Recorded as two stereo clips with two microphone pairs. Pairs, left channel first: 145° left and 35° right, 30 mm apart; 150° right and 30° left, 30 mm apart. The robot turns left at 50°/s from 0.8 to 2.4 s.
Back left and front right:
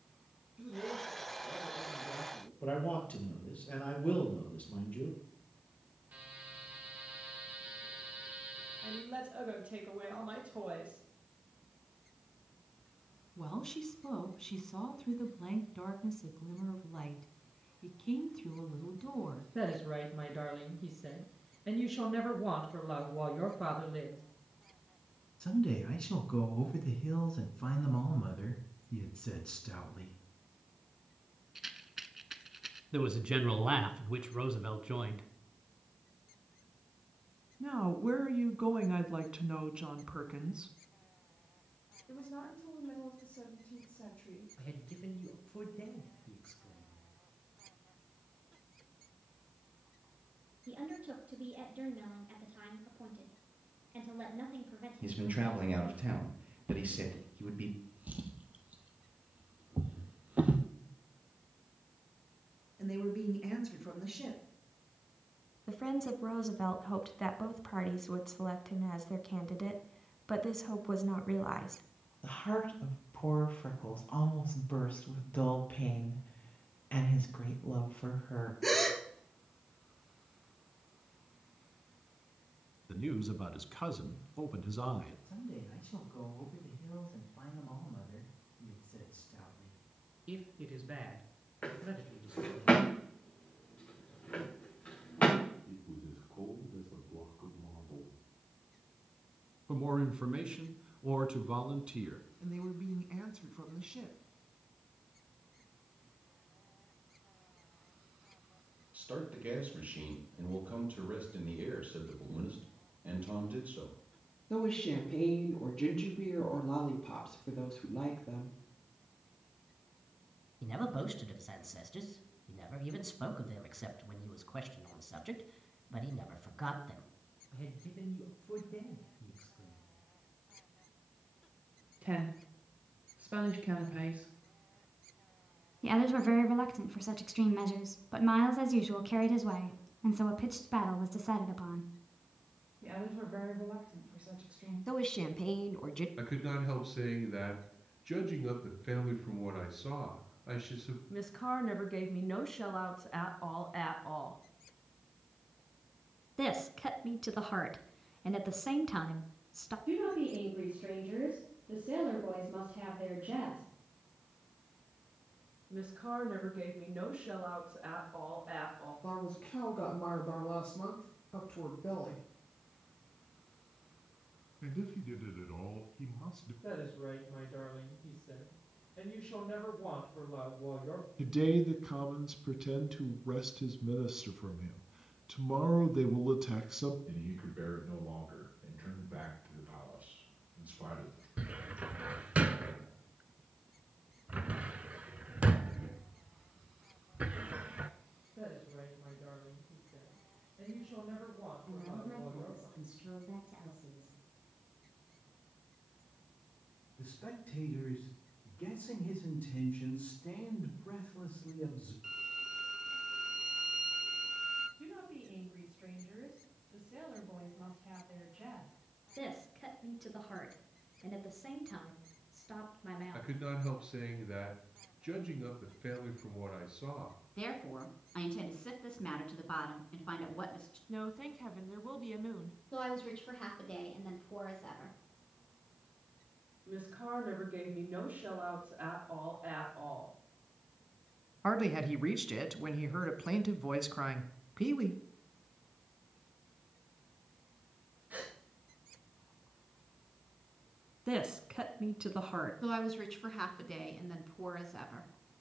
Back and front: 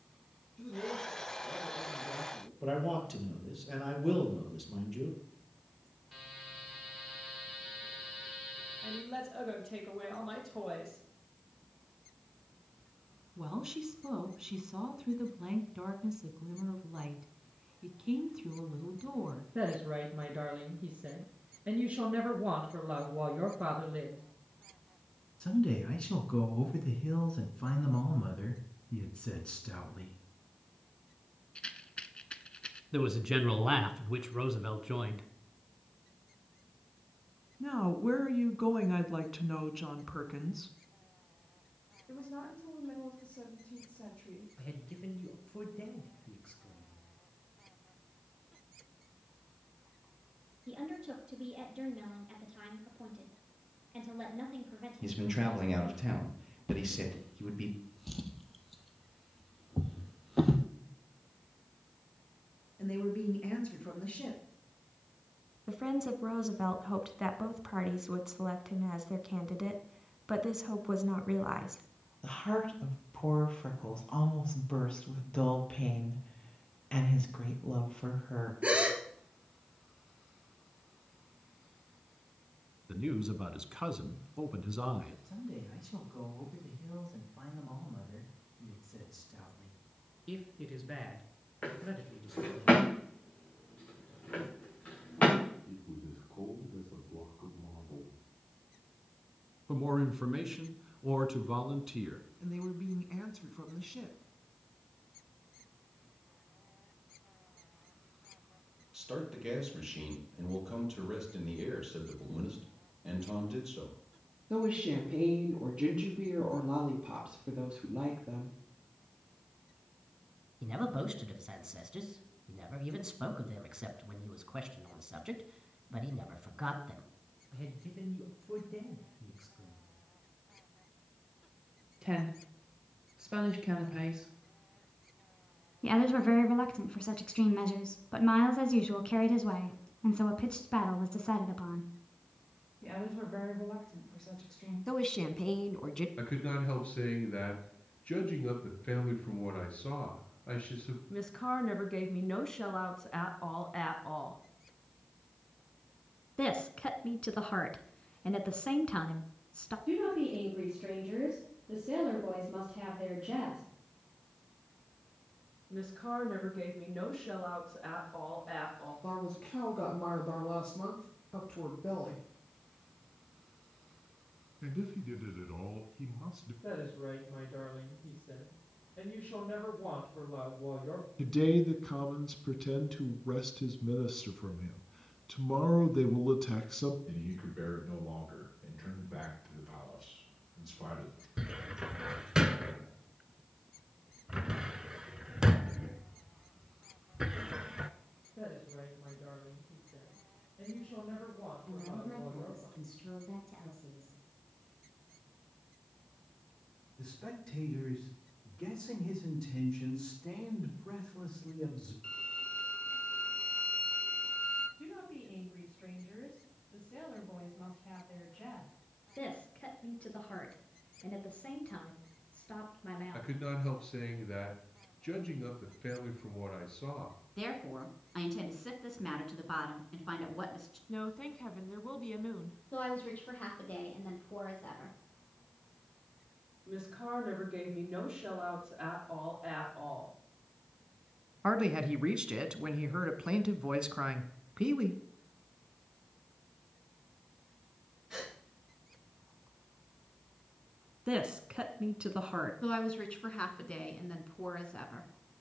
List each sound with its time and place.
0.6 s a man speaking: 90° right, 4 m; by 2.5 s 170° right, 4 m
2.6 s a man speaking: 125° left, 4 m
6.1 s a buzzer: 60° right, 8 m
8.8 s a man speaking: 70° right, 5 m
13.4 s a woman speaking: 90° left, 1.6 m
19.6 s a woman speaking: 60° left, 2.0 m
25.4 s a man speaking: straight behind, 1.7 m
31.6 s a rattle: 115° right, 0.8 m
32.9 s a man speaking: 35° right, 1.2 m
37.6 s a woman speaking: 65° right, 1.2 m
42.1 s a woman speaking: 170° left, 7 m
44.6 s a man speaking: 175° left, 3 m
50.7 s a woman speaking: 35° right, 4.5 m
55.0 s a man speaking: 50° right, 3 m
56.7 s a drawer: 65° right, 1.2 m
62.8 s a woman speaking: 115° right, 3.5 m
65.7 s a woman speaking: 90° left, 1.2 m
72.2 s a woman speaking: 160° left, 3 m
78.6 s a gasp: 65° left, 2.5 m
82.9 s a man speaking: 70° left, 1.1 m
85.2 s a man speaking: 130° left, 6 m
90.3 s a man speaking: 65° right, 2.5 m
91.6 s a drawer: 175° left, 5 m
95.7 s a man speaking: 105° right, 7 m
99.7 s a man speaking: 40° right, 1.6 m
102.4 s a woman speaking: 65° right, 1.2 m
108.9 s a man speaking: 50° right, 4 m
114.5 s a woman speaking: 90° left, 3 m
120.6 s a man speaking: 65° left, 1.6 m
127.5 s a man speaking: 120° left, 3 m
132.0 s a woman speaking: 30° right, 3 m
135.8 s a woman speaking: 125° right, 1.4 m
142.8 s a woman speaking: 80° right, 7.5 m
144.9 s a woman speaking: 170° left, 1.2 m
146.2 s a man speaking: 120° right, 3 m
151.1 s a woman speaking: 170° right, 1.0 m
156.4 s a woman speaking: 140° right, 1.3 m
159.9 s a woman speaking: 35° right, 5 m
165.7 s a woman speaking: 75° right, 5.5 m
169.0 s a woman speaking: 165° left, 3 m
174.6 s a man speaking: 100° left, 1.2 m
176.6 s a woman speaking: straight behind, 6 m
181.2 s a man speaking: 90° right, 1.1 m
187.1 s a man speaking: 60° right, 7.5 m
191.4 s a cupboard door: 30° right, 0.6 m
198.4 s a woman speaking: 95° right, 4 m
201.7 s a woman speaking: 70° right, 3.5 m
207.0 s a man speaking: 150° left, 7 m
212.0 s a violin: 110° right, 0.7 m
214.8 s a woman speaking: 100° right, 8.5 m
219.2 s a woman speaking: 130° right, 3 m
223.1 s a man speaking: 90° right, 2.5 m
227.4 s a woman speaking: 135° left, 1.5 m
230.9 s a woman speaking: 130° right, 1.2 m
232.7 s a woman speaking: 160° right, 4.5 m
236.7 s a woman speaking: 35° right, 6 m
241.4 s a man speaking: 50° left, 1.1 m
248.1 s a gasp: 50° right, 7.5 m
251.1 s a woman speaking: 5° left, 1.3 m
252.6 s a woman speaking: 145° right, 1.7 m